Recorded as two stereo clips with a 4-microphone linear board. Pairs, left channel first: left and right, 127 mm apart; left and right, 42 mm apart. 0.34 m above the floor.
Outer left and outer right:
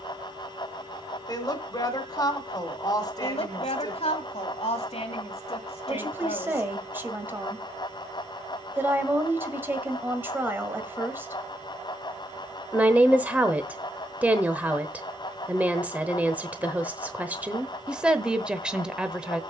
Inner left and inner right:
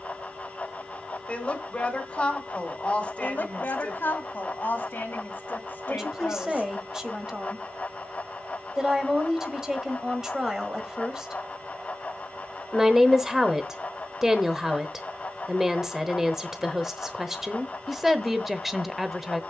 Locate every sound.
1.3 s a woman speaking: 30° left (ahead or behind), 1.5 m
3.2 s a woman speaking: 55° left (ahead or behind), 2 m
5.9 s a woman speaking: 15° right (ahead or behind), 1.4 m
12.7 s a woman speaking: 10° right (ahead or behind), 0.9 m
17.9 s a woman speaking: 5° right (ahead or behind), 0.9 m